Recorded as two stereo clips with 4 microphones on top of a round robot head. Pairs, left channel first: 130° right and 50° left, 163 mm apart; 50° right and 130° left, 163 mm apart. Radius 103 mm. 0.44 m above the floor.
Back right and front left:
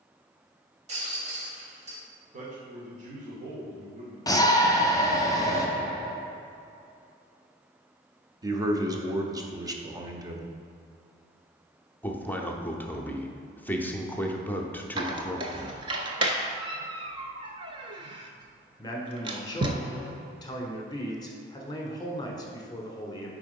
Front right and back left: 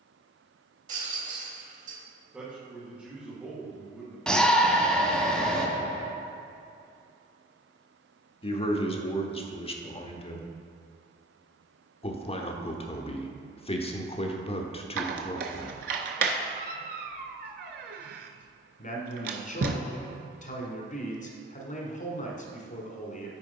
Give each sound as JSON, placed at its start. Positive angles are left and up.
{"t": 0.9, "sound": "a rattle", "azimuth_deg": 95, "distance_m": 2.5}
{"t": 2.3, "sound": "a man speaking", "azimuth_deg": 50, "distance_m": 1.9}
{"t": 4.3, "sound": "a shout", "azimuth_deg": -125, "distance_m": 1.3}
{"t": 8.4, "sound": "a man speaking", "azimuth_deg": -10, "distance_m": 1.0}
{"t": 12.0, "sound": "a man speaking", "azimuth_deg": -60, "distance_m": 0.9}
{"t": 15.0, "sound": "a squeak", "azimuth_deg": 105, "distance_m": 0.5}
{"t": 18.8, "sound": "a man speaking", "azimuth_deg": -70, "distance_m": 1.5}